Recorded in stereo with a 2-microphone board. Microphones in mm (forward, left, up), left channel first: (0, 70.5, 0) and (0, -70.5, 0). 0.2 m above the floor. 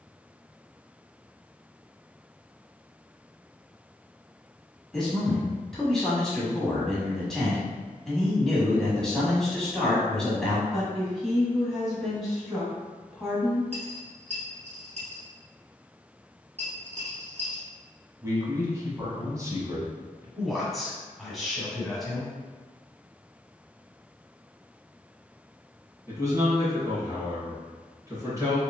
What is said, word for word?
This morning, Toby saw Mister Lorb in the tent, and he knew that the summons to start was about. "But if he who has been struck, pardon?" We agree to keep our own secret. "What?" I shouted at him. It was not difficult, however, to foretell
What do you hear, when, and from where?
4.9 s a man speaking: 5° left (ahead or behind), 1.3 m
10.7 s a woman speaking: centre (ahead or behind), 1.6 m
13.7 s a dropped coin: 50° right (ahead or behind), 1.9 m
18.2 s a man speaking: 25° right (ahead or behind), 1.2 m
20.4 s a man speaking: centre (ahead or behind), 1.3 m
26.1 s a man speaking: 20° right (ahead or behind), 1.9 m